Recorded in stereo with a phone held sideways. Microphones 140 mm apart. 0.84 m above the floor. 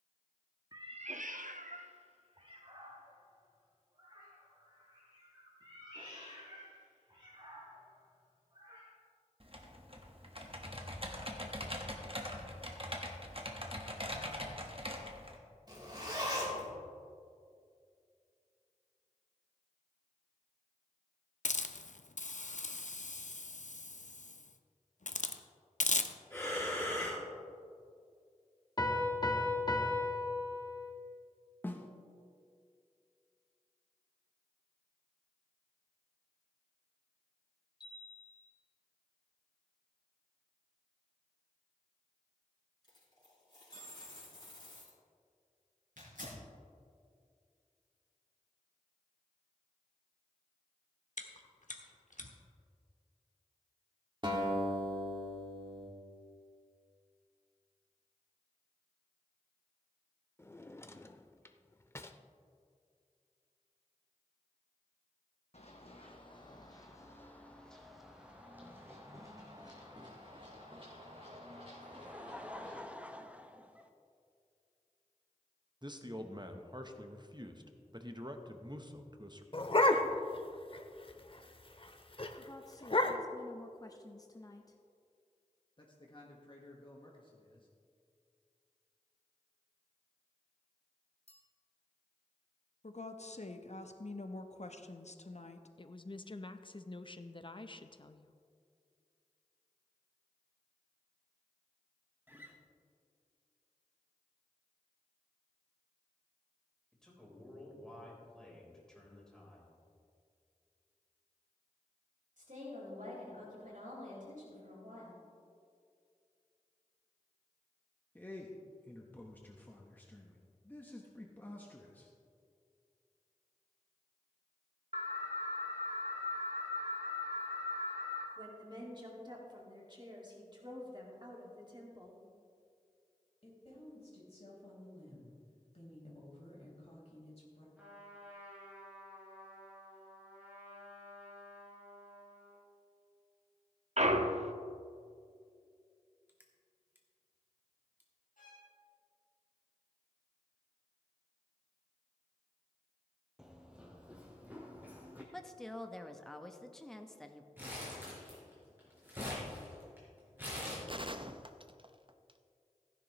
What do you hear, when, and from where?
0.7 s a cat meowing: 25° right (ahead or behind), 0.7 m; by 6.1 s 30° right (ahead or behind), 5 m
5.6 s a cat meowing: 35° right (ahead or behind), 4 m
9.4 s typing on a keyboard: 45° right (ahead or behind), 1.2 m
15.7 s a zipper: 30° right (ahead or behind), 2.5 m
21.4 s a hiss: 65° left (ahead or behind), 0.6 m
26.3 s breathing: 20° left (ahead or behind), 4 m
28.8 s a piano: 30° left (ahead or behind), 1.2 m
31.6 s a snare drum: 15° left (ahead or behind), 0.7 m
37.8 s a chime: 35° left (ahead or behind), 2.5 m
42.8 s a dropped coin: 30° left (ahead or behind), 3.5 m
46.0 s tearing paper: 75° right (ahead or behind), 4.5 m
51.2 s chewing: 65° left (ahead or behind), 1.1 m
54.2 s a guitar: 35° right (ahead or behind), 1.8 m
60.4 s a drawer: 20° left (ahead or behind), 0.5 m
65.5 s running footsteps: 50° left (ahead or behind), 1.8 m; by 72.8 s 50° right (ahead or behind), 4 m
71.8 s laughter: 10° right (ahead or behind), 0.8 m
75.8 s a man speaking: 35° right (ahead or behind), 0.8 m
79.5 s a dog barking: 40° left (ahead or behind), 0.8 m
82.4 s a woman speaking: 25° left (ahead or behind), 0.6 m
85.8 s a man speaking: 35° left (ahead or behind), 1.2 m
91.3 s a bell: 50° left (ahead or behind), 1.7 m
92.8 s a woman speaking: 55° left (ahead or behind), 0.8 m
95.8 s a woman speaking: 40° left (ahead or behind), 0.5 m
102.3 s a guitar: 15° right (ahead or behind), 1.0 m
106.9 s a man speaking: 5° left (ahead or behind), 3.5 m
112.4 s a woman speaking: 70° right (ahead or behind), 4.5 m
118.2 s a man speaking: 15° left (ahead or behind), 0.9 m
124.9 s an alarm: 60° right (ahead or behind), 1.7 m
128.4 s a woman speaking: 35° right (ahead or behind), 1.9 m
133.4 s a woman speaking: 50° left (ahead or behind), 4 m
137.8 s a trumpet: 10° right (ahead or behind), 4 m
144.0 s a clunk: 55° right (ahead or behind), 0.6 m
146.3 s crushing: 15° right (ahead or behind), 1.4 m
148.4 s a violin: 80° left, 3 m
153.4 s running footsteps: 5° right (ahead or behind), 1.1 m; by 155.2 s 15° right (ahead or behind), 2 m
155.3 s a woman speaking: 5° left (ahead or behind), 0.7 m
157.6 s crumpling: 15° right (ahead or behind), 5 m
160.9 s a gunshot: 40° right (ahead or behind), 0.5 m